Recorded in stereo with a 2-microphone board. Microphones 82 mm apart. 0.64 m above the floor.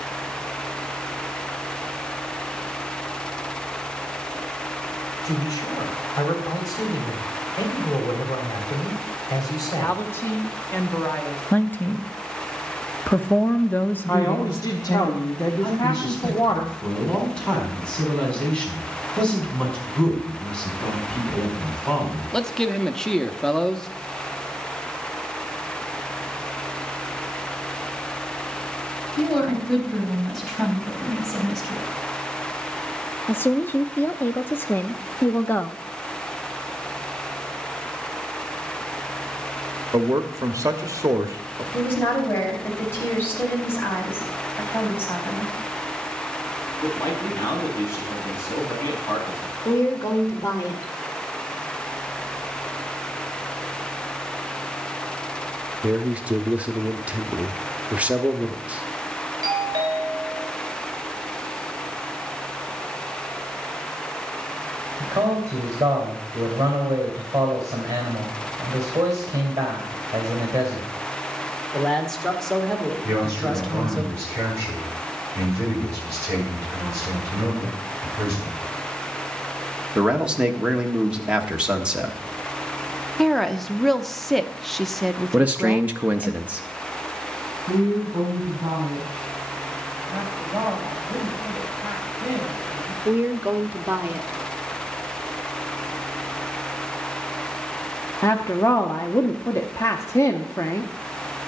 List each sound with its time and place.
5.2 s a man speaking: 50° left (ahead or behind), 3.5 m
9.8 s a woman speaking: 30° left (ahead or behind), 1.3 m
11.5 s a woman speaking: 25° left (ahead or behind), 0.7 m
14.1 s a woman speaking: 50° left (ahead or behind), 1.4 m
15.6 s a man speaking: 10° left (ahead or behind), 4.5 m
22.3 s a man speaking: 5° left (ahead or behind), 0.8 m
29.1 s a woman speaking: centre (ahead or behind), 4 m
33.3 s a woman speaking: 25° left (ahead or behind), 0.6 m
39.9 s a man speaking: 40° right (ahead or behind), 0.9 m
41.7 s a woman speaking: 25° left (ahead or behind), 4 m
46.8 s a man speaking: 30° left (ahead or behind), 3.5 m
49.6 s a woman speaking: 40° left (ahead or behind), 1.5 m
55.8 s a man speaking: 15° right (ahead or behind), 1.0 m
59.4 s a doorbell: 50° right (ahead or behind), 3 m
65.0 s a man speaking: 45° right (ahead or behind), 2.5 m
71.7 s a man speaking: 5° left (ahead or behind), 2 m
73.0 s a man speaking: 30° right (ahead or behind), 8.5 m
80.0 s a man speaking: 10° right (ahead or behind), 1.3 m
83.2 s a woman speaking: 5° left (ahead or behind), 0.8 m
85.3 s a man speaking: 15° right (ahead or behind), 0.6 m
87.7 s a woman speaking: 50° right (ahead or behind), 3 m
90.1 s a woman speaking: 15° right (ahead or behind), 4 m
93.0 s a woman speaking: 20° right (ahead or behind), 0.9 m
98.2 s a woman speaking: 35° left (ahead or behind), 0.8 m